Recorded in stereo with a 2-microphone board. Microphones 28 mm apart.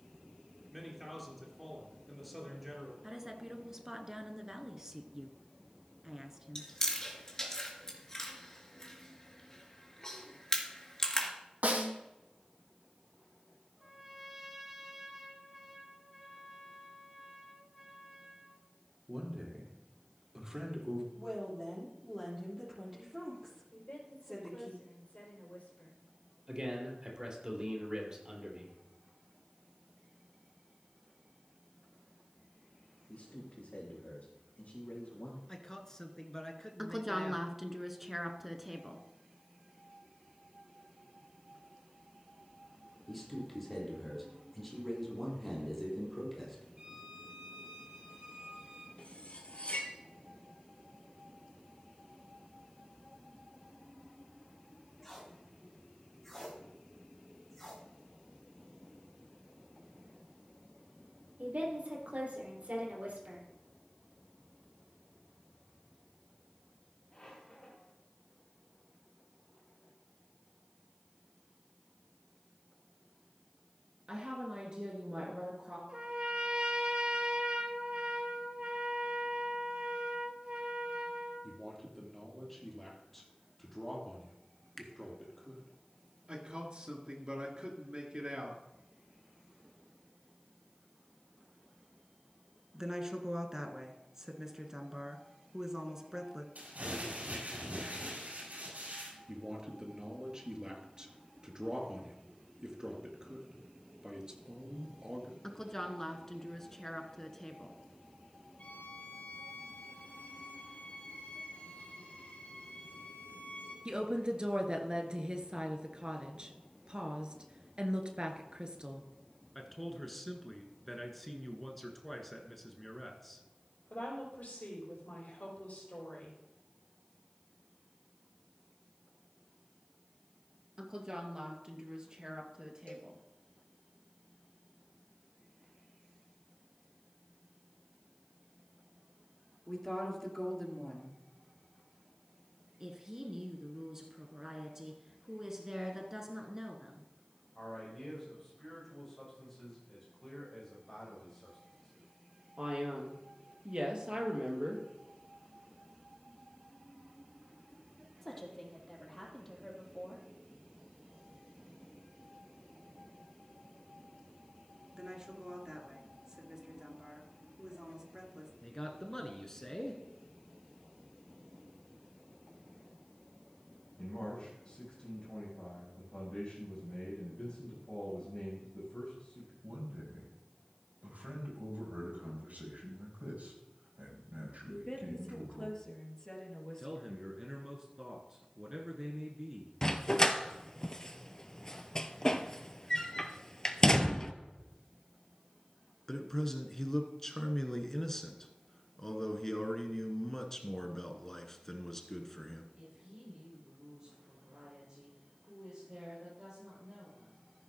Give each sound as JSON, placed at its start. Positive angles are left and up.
{"t": 0.7, "sound": "a man speaking", "side_deg": 0, "distance_m": 2.5}
{"t": 3.0, "sound": "a woman speaking", "side_deg": -20, "distance_m": 1.2}
{"t": 6.5, "sound": "chewing", "side_deg": 20, "distance_m": 2.0}
{"t": 11.6, "sound": "a snare drum", "side_deg": -75, "distance_m": 1.8}
{"t": 13.8, "sound": "a trumpet", "side_deg": -5, "distance_m": 5.5}
{"t": 19.1, "sound": "a man speaking", "side_deg": -20, "distance_m": 3.5}
{"t": 21.1, "sound": "a woman speaking", "side_deg": -10, "distance_m": 3.5}
{"t": 23.7, "sound": "a woman speaking", "side_deg": 75, "distance_m": 5.5}
{"t": 26.5, "sound": "a man speaking", "side_deg": -30, "distance_m": 3.5}
{"t": 33.1, "sound": "a man speaking", "side_deg": 70, "distance_m": 4.0}
{"t": 35.5, "sound": "a man speaking", "side_deg": 20, "distance_m": 1.3}
{"t": 36.8, "sound": "a woman speaking", "side_deg": -5, "distance_m": 1.1}
{"t": 43.1, "sound": "a man speaking", "side_deg": 0, "distance_m": 4.0}
{"t": 46.8, "sound": "a violin", "side_deg": -35, "distance_m": 6.5}
{"t": 49.0, "sound": "cutlery clinking", "side_deg": 55, "distance_m": 1.5}
{"t": 55.0, "sound": "tape being pulled", "side_deg": 10, "distance_m": 4.0}
{"t": 61.4, "sound": "a woman speaking", "side_deg": -70, "distance_m": 4.0}
{"t": 67.1, "sound": "a squeak", "side_deg": 25, "distance_m": 4.5}
{"t": 74.1, "sound": "a woman speaking", "side_deg": -35, "distance_m": 1.9}
{"t": 75.9, "sound": "a trumpet", "side_deg": -45, "distance_m": 1.3}
{"t": 81.4, "sound": "a man speaking", "side_deg": 5, "distance_m": 3.5}
{"t": 84.8, "sound": "a finger snap", "side_deg": 5, "distance_m": 1.3}
{"t": 86.3, "sound": "a man speaking", "side_deg": -40, "distance_m": 2.0}
{"t": 92.7, "sound": "a woman speaking", "side_deg": -20, "distance_m": 1.4}
{"t": 96.5, "sound": "crumpling", "side_deg": -75, "distance_m": 6.0}
{"t": 99.3, "sound": "a man speaking", "side_deg": -30, "distance_m": 2.0}
{"t": 105.4, "sound": "a woman speaking", "side_deg": 15, "distance_m": 1.2}
{"t": 108.6, "sound": "a violin", "side_deg": 60, "distance_m": 5.0}
{"t": 113.8, "sound": "a woman speaking", "side_deg": -35, "distance_m": 1.4}
{"t": 119.5, "sound": "a man speaking", "side_deg": 5, "distance_m": 1.5}
{"t": 123.9, "sound": "a woman speaking", "side_deg": 70, "distance_m": 5.0}
{"t": 130.8, "sound": "a woman speaking", "side_deg": -30, "distance_m": 2.0}
{"t": 132.9, "sound": "a cowbell", "side_deg": 50, "distance_m": 1.4}
{"t": 139.7, "sound": "a woman speaking", "side_deg": 15, "distance_m": 2.5}
{"t": 142.8, "sound": "a woman speaking", "side_deg": -20, "distance_m": 1.3}
{"t": 147.6, "sound": "a man speaking", "side_deg": 5, "distance_m": 6.5}
{"t": 152.6, "sound": "a man speaking", "side_deg": -40, "distance_m": 2.5}
{"t": 158.2, "sound": "a woman speaking", "side_deg": 10, "distance_m": 3.5}
{"t": 164.9, "sound": "a woman speaking", "side_deg": -25, "distance_m": 2.5}
{"t": 168.6, "sound": "a man speaking", "side_deg": 20, "distance_m": 1.1}
{"t": 174.0, "sound": "a man speaking", "side_deg": 30, "distance_m": 6.0}
{"t": 179.6, "sound": "a man speaking", "side_deg": -65, "distance_m": 6.5}
{"t": 184.7, "sound": "a woman speaking", "side_deg": 25, "distance_m": 2.5}
{"t": 186.8, "sound": "a man speaking", "side_deg": -20, "distance_m": 1.3}
{"t": 189.8, "sound": "a dog barking", "side_deg": 25, "distance_m": 0.7}
{"t": 196.1, "sound": "a man speaking", "side_deg": 15, "distance_m": 1.2}
{"t": 202.7, "sound": "a woman speaking", "side_deg": -25, "distance_m": 6.0}